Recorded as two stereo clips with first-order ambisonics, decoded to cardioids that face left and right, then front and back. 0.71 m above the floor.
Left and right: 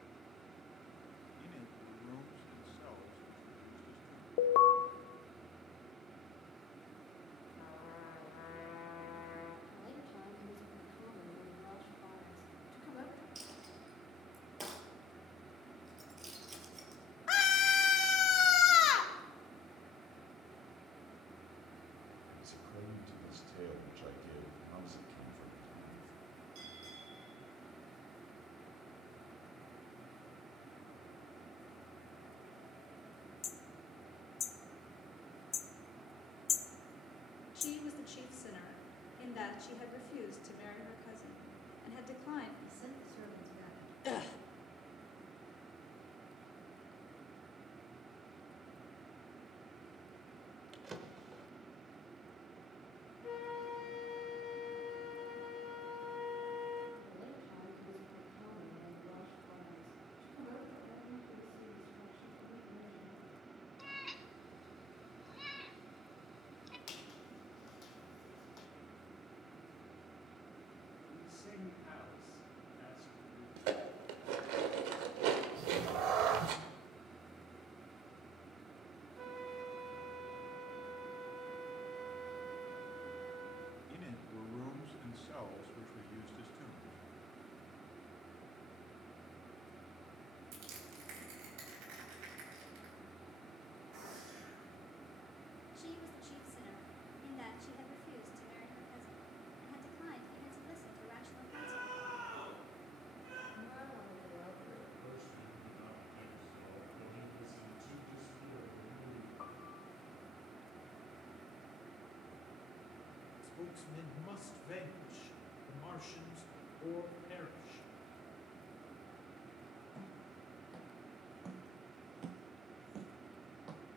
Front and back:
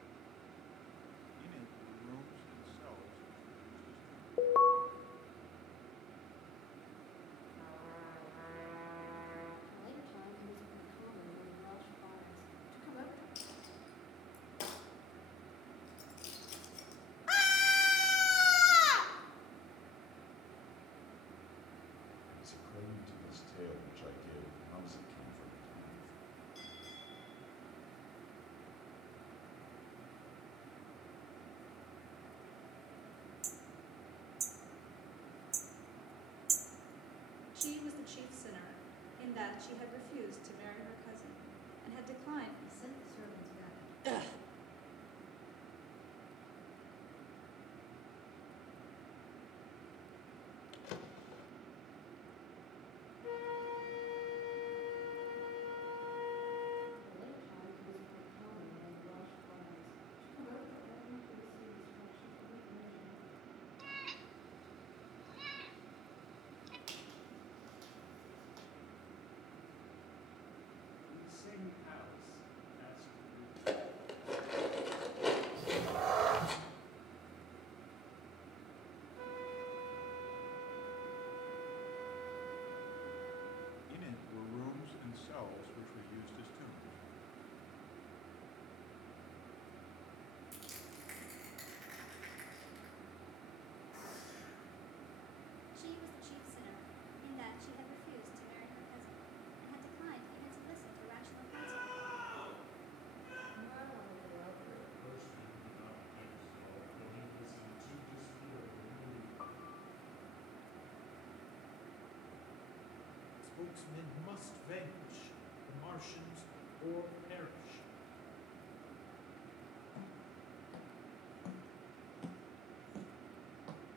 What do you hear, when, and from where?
1.4 s a man speaking: 175° left, 0.8 m; by 4.3 s 105° left, 1.7 m
4.4 s an alarm: 70° left, 0.8 m
7.6 s a trumpet: 115° left, 3 m
9.7 s a woman speaking: 20° left, 2 m
13.3 s a dropped coin: 15° right, 2.5 m
17.3 s a scream: 50° left, 1.5 m
22.3 s a man speaking: 65° right, 2.5 m
26.6 s a bell: 80° right, 8.5 m
33.4 s hammering: 135° left, 0.6 m
37.5 s a woman speaking: 140° left, 1.9 m
42.6 s a woman speaking: 70° right, 3 m
44.0 s a gasp: 150° left, 0.7 m
50.7 s a drawer: 20° right, 1.0 m
53.2 s a flute: 35° left, 2.5 m
57.0 s a woman speaking: 70° right, 7.5 m
63.8 s a cat meowing: straight behind, 0.6 m
66.9 s a squeak: 145° left, 1.3 m
71.1 s a man speaking: straight ahead, 1.7 m
73.6 s dishes clattering: 85° right, 1.4 m
75.6 s a cat meowing: 130° right, 0.9 m
79.2 s a flute: 155° right, 0.8 m
83.9 s a man speaking: 5° right, 1.5 m
90.5 s crushing: 105° right, 5 m
93.9 s a gunshot: 60° right, 6.5 m
95.8 s a woman speaking: 175° left, 1.5 m
101.5 s a scream: 90° right, 8 m
103.5 s a woman speaking: 165° left, 2.5 m
105.0 s a man speaking: 40° right, 6.5 m
109.4 s a piano: 45° left, 1.3 m
113.4 s a man speaking: 20° left, 1.9 m
120.0 s footsteps: 5° right, 1.9 m; by 123.8 s 155° right, 1.5 m